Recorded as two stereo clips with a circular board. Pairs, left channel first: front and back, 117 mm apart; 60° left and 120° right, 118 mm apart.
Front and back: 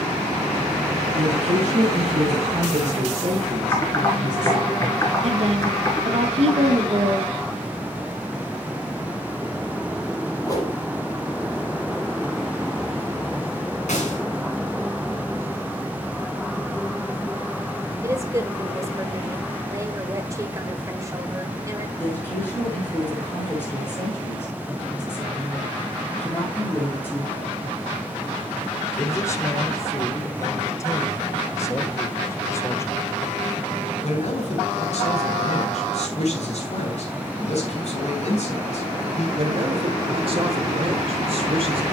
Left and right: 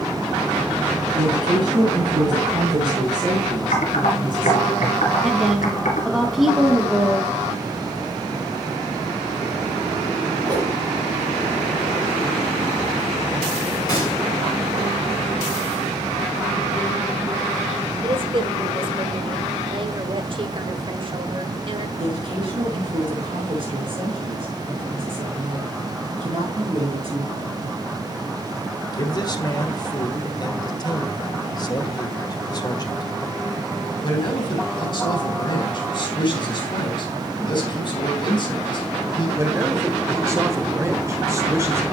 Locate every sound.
1.1 s a woman speaking: 160° right, 3.5 m
3.7 s typing on a keyboard: 65° left, 2.5 m
5.2 s a woman speaking: 155° left, 2.5 m
10.4 s a whoosh: 65° right, 5.5 m
13.9 s a gunshot: 5° left, 4.5 m
18.0 s a woman speaking: 125° right, 1.2 m
22.0 s a woman speaking: 75° right, 5.5 m
28.9 s a man speaking: 45° left, 1.3 m
34.0 s a man speaking: 15° left, 3.5 m
39.4 s a man speaking: 175° right, 1.2 m